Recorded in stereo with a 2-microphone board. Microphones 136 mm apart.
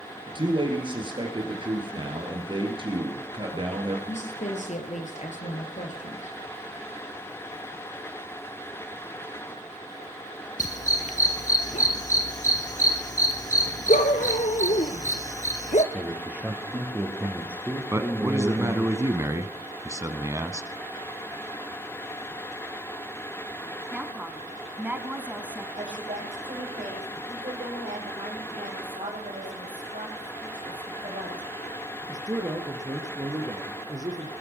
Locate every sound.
0.3 s a man speaking: 35° right (ahead or behind), 3.5 m
4.1 s a woman speaking: 60° left (ahead or behind), 3.5 m
10.6 s a dog barking: 65° left (ahead or behind), 1.0 m
15.9 s a man speaking: 10° right (ahead or behind), 3.5 m
17.9 s a man speaking: 20° right (ahead or behind), 1.1 m
23.9 s a woman speaking: 10° right (ahead or behind), 1.7 m
25.8 s a woman speaking: 50° right (ahead or behind), 6.5 m
32.1 s a man speaking: 25° right (ahead or behind), 3 m